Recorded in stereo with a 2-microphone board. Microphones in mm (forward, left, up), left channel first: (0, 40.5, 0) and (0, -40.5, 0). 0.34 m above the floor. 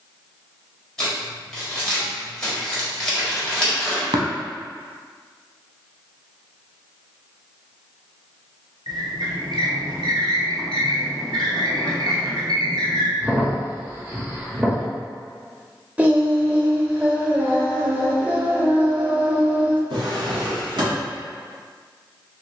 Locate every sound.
1.0 s crumpling: 10° left (ahead or behind), 1.4 m
4.1 s tapping: 70° right (ahead or behind), 0.6 m
8.9 s a squeak: 65° right (ahead or behind), 0.9 m
13.2 s a crack: 15° right (ahead or behind), 0.7 m
16.0 s singing: 20° right (ahead or behind), 0.6 m
19.9 s a drawer: 75° right (ahead or behind), 1.3 m